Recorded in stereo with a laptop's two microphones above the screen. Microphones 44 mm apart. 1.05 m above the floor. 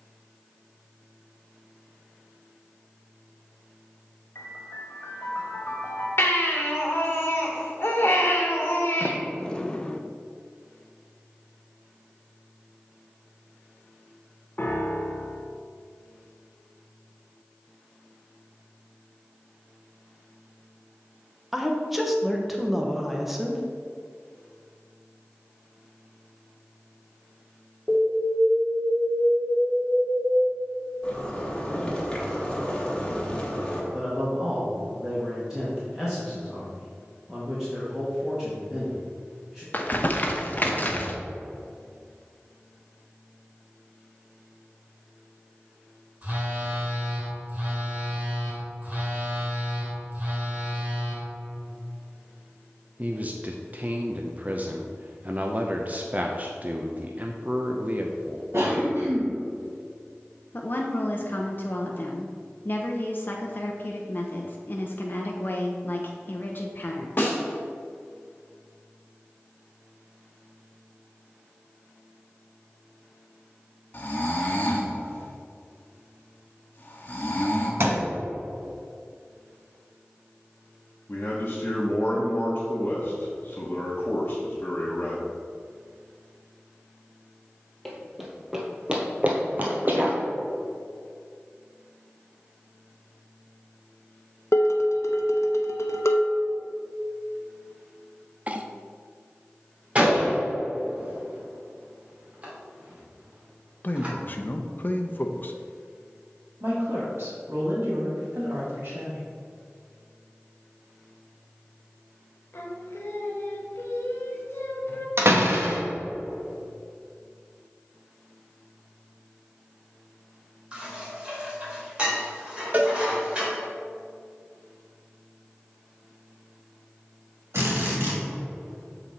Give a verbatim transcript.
I have just learnt to love a hyacinth. But above all, they were intent that Essex's army, on which their whole fortune depended, should... He was detained in prison, and a letter dispatched to the Emperor Leopold. But one rule is common to all of them. Never use psychotherapeutic methods in a schematic way like a rigid pattern. We had to steer more and more to the west, so that our course was very erratic. Playing books, you know, playing books. My clerks, Roland York and Arthur Channing.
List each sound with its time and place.
4.3 s a piano: 85° left, 1.3 m
6.2 s a baby crying: 60° left (ahead or behind), 1.3 m
9.0 s a sliding door: 20° left (ahead or behind), 0.7 m
14.6 s a piano: 45° left (ahead or behind), 0.6 m
21.5 s a woman speaking: 5° right (ahead or behind), 0.8 m
27.9 s an alarm: 20° right (ahead or behind), 2.5 m
31.0 s a zipper: 20° left (ahead or behind), 1.0 m
33.9 s a man speaking: 10° right (ahead or behind), 1.8 m
39.7 s crumpling: 40° left (ahead or behind), 0.8 m
46.2 s a phone buzzing: 35° right (ahead or behind), 1.8 m
53.0 s a man speaking: 35° right (ahead or behind), 0.5 m
58.5 s a cough: 70° right (ahead or behind), 1.7 m
60.5 s a woman speaking: 45° left (ahead or behind), 0.6 m
67.2 s a snare drum: 40° left (ahead or behind), 1.3 m
73.9 s snoring: 40° left (ahead or behind), 1.2 m
77.8 s a thud: 55° right (ahead or behind), 1.5 m
81.1 s a man speaking: 35° left (ahead or behind), 1.2 m
87.8 s running footsteps: 5° left (ahead or behind), 1.5 m; by 90.2 s 50° right (ahead or behind), 1.6 m
94.5 s dishes clattering: 85° left, 0.6 m
98.5 s a clink: 30° right (ahead or behind), 0.5 m
100.0 s a gunshot: 30° right (ahead or behind), 2.5 m
103.8 s a man speaking: 40° left (ahead or behind), 0.7 m
106.6 s a woman speaking: 70° right (ahead or behind), 2.5 m
112.5 s singing: 60° left (ahead or behind), 0.8 m
115.2 s a door slam: 60° right (ahead or behind), 1.1 m
120.7 s dishes clattering: 25° right (ahead or behind), 2.5 m
122.7 s a cowbell: 40° right (ahead or behind), 1.2 m
127.5 s a drill: 65° right (ahead or behind), 2.5 m